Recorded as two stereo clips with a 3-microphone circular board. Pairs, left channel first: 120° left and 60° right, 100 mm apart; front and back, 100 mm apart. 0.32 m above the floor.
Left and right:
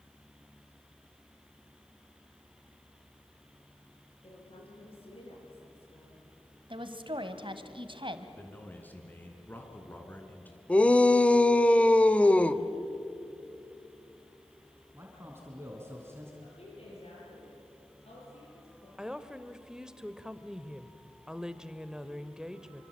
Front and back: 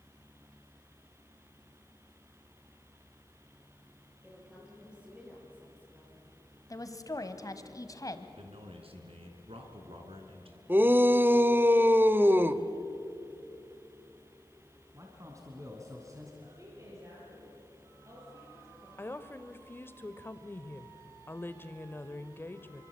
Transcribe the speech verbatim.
There was a story attached to each head. The noise he made brought the robber into... Ooh! Why prompts the will so sensitive? I often refused to accompany him, alleging another engagement.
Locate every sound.
4.2 s a woman speaking: 95° left, 8 m; by 6.3 s 110° left, 7.5 m
6.7 s a woman speaking: 45° right, 1.9 m
8.4 s a man speaking: 170° right, 3.5 m
10.7 s a shout: 170° left, 0.9 m
14.9 s a man speaking: 125° right, 3 m
16.4 s a woman speaking: 120° left, 8.5 m
19.0 s a woman speaking: 10° left, 1.0 m